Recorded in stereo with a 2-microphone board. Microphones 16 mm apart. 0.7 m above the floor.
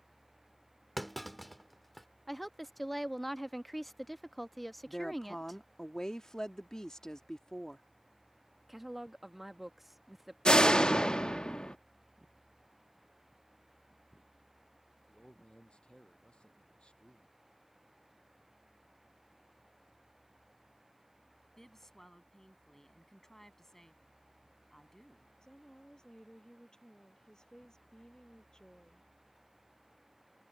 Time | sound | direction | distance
1.0 | a clunk | 5° left (ahead or behind) | ?
2.3 | a woman speaking | 5° left (ahead or behind) | ?
4.9 | a woman speaking | 35° left (ahead or behind) | ?
8.7 | a woman speaking | 5° right (ahead or behind) | ?
10.4 | a door slam | 60° left (ahead or behind) | ?
15.1 | a man speaking | 80° left | ?
21.6 | a woman speaking | 20° left (ahead or behind) | ?
25.4 | a woman speaking | 35° left (ahead or behind) | ?